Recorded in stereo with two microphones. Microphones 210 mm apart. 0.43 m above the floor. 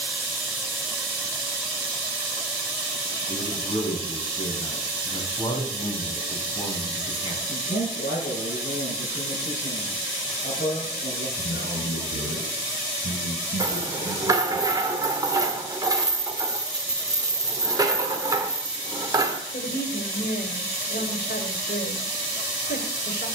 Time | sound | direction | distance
3.3 | a man speaking | 25° left (ahead or behind) | 3 m
7.5 | a man speaking | 45° left (ahead or behind) | 5.5 m
11.4 | a man speaking | 55° left (ahead or behind) | 2.5 m
13.6 | a rattle | 15° right (ahead or behind) | 1.1 m
19.5 | a woman speaking | 45° left (ahead or behind) | 1.5 m